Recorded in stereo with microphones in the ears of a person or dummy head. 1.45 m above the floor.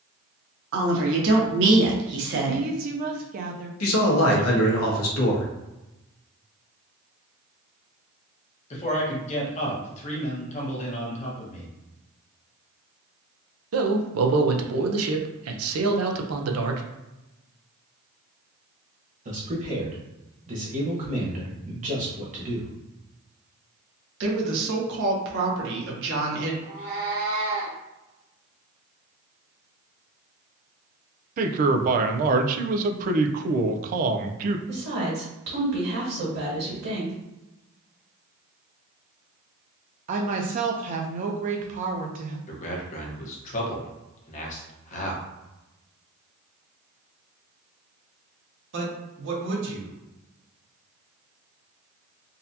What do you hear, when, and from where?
0.7 s a woman speaking: 75° right (ahead or behind), 1.5 m; by 2.7 s 55° right (ahead or behind), 1.0 m
2.4 s a woman speaking: 45° right (ahead or behind), 0.6 m
3.8 s a man speaking: 75° left (ahead or behind), 1.2 m
8.7 s a man speaking: 40° left (ahead or behind), 1.3 m
13.7 s a man speaking: 85° right, 0.7 m
19.2 s a man speaking: 40° right (ahead or behind), 1.3 m
24.2 s a woman speaking: 70° right (ahead or behind), 1.2 m
26.6 s a cat meowing: 40° right (ahead or behind), 1.3 m
31.4 s a man speaking: 45° right (ahead or behind), 0.5 m
34.7 s a woman speaking: 55° right (ahead or behind), 1.9 m
40.1 s a woman speaking: 40° right (ahead or behind), 0.6 m
42.5 s a man speaking: 40° left (ahead or behind), 1.2 m
48.7 s a man speaking: 70° right (ahead or behind), 1.5 m